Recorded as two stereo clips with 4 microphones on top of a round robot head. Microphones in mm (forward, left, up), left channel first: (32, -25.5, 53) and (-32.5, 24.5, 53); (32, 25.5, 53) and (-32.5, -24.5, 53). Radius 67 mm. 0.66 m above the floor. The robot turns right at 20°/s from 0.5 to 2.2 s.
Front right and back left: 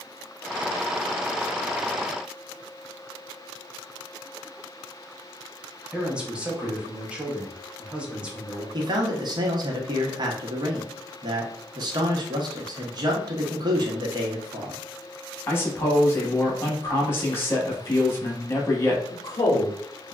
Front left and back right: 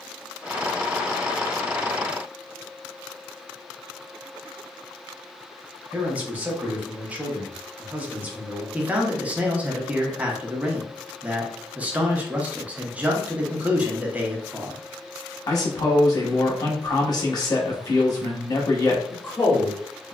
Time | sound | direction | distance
5.9 | a man speaking | 165° right | 0.9 m
8.7 | a man speaking | 145° left | 0.8 m
15.5 | a man speaking | 15° left | 0.8 m
19.1 | a woman speaking | 35° right | 0.7 m